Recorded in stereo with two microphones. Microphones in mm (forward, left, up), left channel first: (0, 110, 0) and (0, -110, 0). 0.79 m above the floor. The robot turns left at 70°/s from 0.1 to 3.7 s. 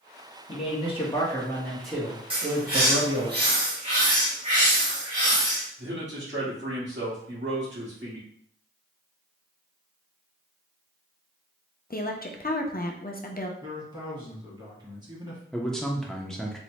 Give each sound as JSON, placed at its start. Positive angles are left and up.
{"t": 0.5, "sound": "a man speaking", "side_deg": 25, "distance_m": 1.0}
{"t": 2.3, "sound": "a bird", "azimuth_deg": -30, "distance_m": 1.5}
{"t": 5.8, "sound": "a man speaking", "side_deg": -60, "distance_m": 1.5}
{"t": 11.9, "sound": "a woman speaking", "side_deg": 45, "distance_m": 0.5}
{"t": 13.6, "sound": "a man speaking", "side_deg": -20, "distance_m": 1.4}
{"t": 15.5, "sound": "a man speaking", "side_deg": 5, "distance_m": 0.5}